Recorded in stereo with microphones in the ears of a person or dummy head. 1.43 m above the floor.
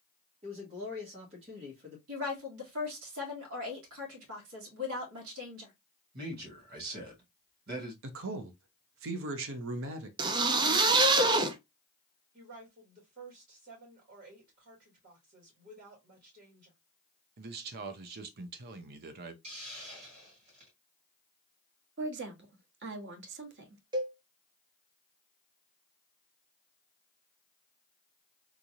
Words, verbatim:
It was a glorious opportunity for the... He rifled the first seven or eight cartridge boxes without much danger. Major, I said. That is... A cold, feverish and rheumatic. He rifled the first seven or eight cartridge boxes without much danger. And this child has just been telling me that I... For example, I want something.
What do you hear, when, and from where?
0.4 s a man speaking: 35° right (ahead or behind), 1.6 m
2.1 s a woman speaking: 75° right (ahead or behind), 1.7 m
6.1 s a man speaking: 50° right (ahead or behind), 1.7 m
8.0 s a man speaking: 70° right (ahead or behind), 0.6 m
10.2 s a zipper: 25° right (ahead or behind), 0.6 m
12.3 s a woman speaking: 50° right (ahead or behind), 2.5 m
17.4 s a man speaking: 50° right (ahead or behind), 0.5 m
19.4 s a hiss: 35° right (ahead or behind), 3 m
22.0 s a woman speaking: 60° right (ahead or behind), 1.1 m
23.9 s a cowbell: 20° right (ahead or behind), 0.6 m